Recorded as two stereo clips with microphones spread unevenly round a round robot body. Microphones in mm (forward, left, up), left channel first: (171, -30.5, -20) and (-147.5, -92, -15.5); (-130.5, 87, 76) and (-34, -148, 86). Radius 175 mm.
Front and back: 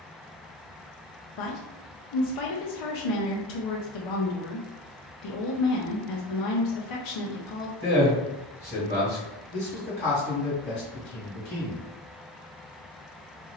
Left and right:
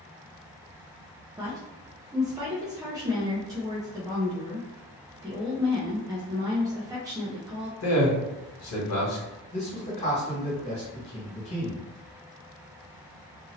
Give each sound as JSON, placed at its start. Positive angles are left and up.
{"t": 1.4, "sound": "a woman speaking", "azimuth_deg": 10, "distance_m": 0.5}
{"t": 7.8, "sound": "a man speaking", "azimuth_deg": 130, "distance_m": 1.6}
{"t": 9.5, "sound": "a man speaking", "azimuth_deg": 45, "distance_m": 1.8}